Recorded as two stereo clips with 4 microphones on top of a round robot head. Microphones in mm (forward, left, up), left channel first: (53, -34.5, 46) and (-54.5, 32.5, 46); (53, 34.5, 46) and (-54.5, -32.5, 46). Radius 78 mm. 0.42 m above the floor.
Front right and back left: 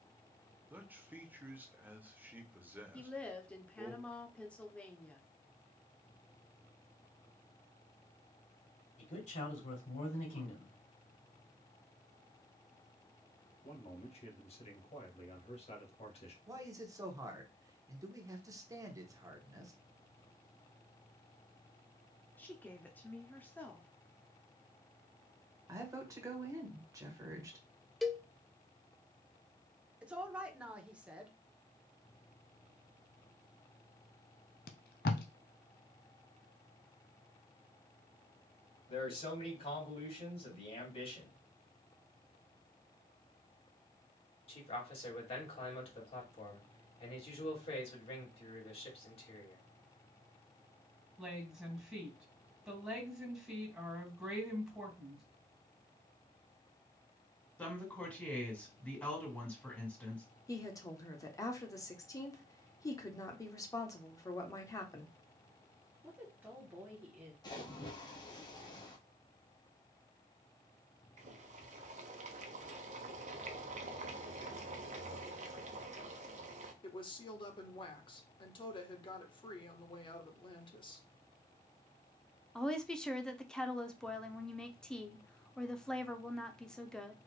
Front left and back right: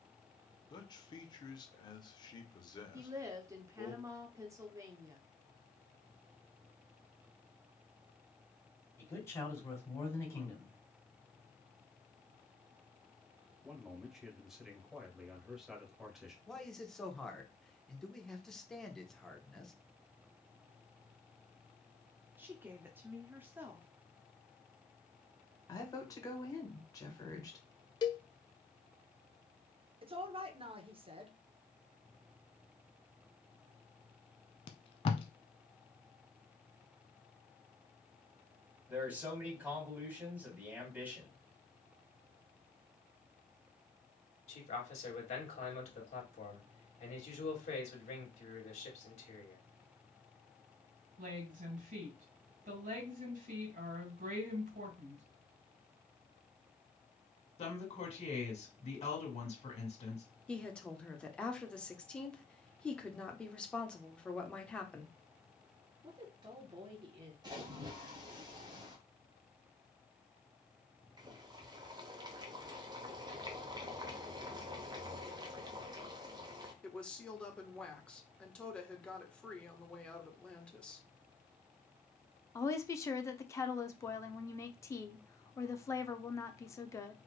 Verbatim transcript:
Such features as she possessed. He lived in Panama, oh. Pennsylvania. A good child is worth more than a kingdom. One moment she had been sitting quietly on her side of the partition. Why is it so hard? And do we have to stand its hardness? She gave it to me herself. I vote to go in, Jeff urged. It's all right now, he said. There are so many convolutions of the ambition. Chief officer would then climb onto the platform, and his usual phrase would ring through the ship's interior. Legs and feet. The legs and feet are of great importance. Some of the courtiers, the elder ones for instance. He had told her that after the sixteenth, he could not be responsible for what might happen. What a dull boy he is. It was sealed up in wax, and Toda had got it free on the way out of Atlantis. Always be sure that the kettle is boiling when you make tea, or the flavor will not be so good.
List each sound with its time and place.
0.7 s a man speaking: 75° left, 1.1 m
2.9 s a woman speaking: 105° right, 0.9 m
9.0 s a man speaking: 35° right, 3 m
13.6 s a man speaking: 60° right, 1.8 m
16.5 s a man speaking: 115° left, 1.1 m
22.4 s a woman speaking: 90° right, 0.8 m
25.7 s a woman speaking: 90° left, 1.6 m
28.0 s a cowbell: 55° left, 0.6 m
30.0 s a woman speaking: 135° right, 1.1 m
34.7 s tape being pulled: 15° right, 0.6 m
38.9 s a man speaking: 70° right, 3 m
44.5 s a man speaking: 5° left, 2.5 m
51.2 s a woman speaking: 125° right, 2.5 m
57.6 s a woman speaking: 45° left, 2.0 m
60.5 s a woman speaking: 40° right, 1.1 m
66.0 s a woman speaking: 145° right, 1.2 m
67.4 s a splash: 90° right, 1.4 m
71.2 s boiling: 160° left, 1.0 m
76.8 s a woman speaking: 45° right, 1.3 m
82.5 s a woman speaking: 45° left, 0.7 m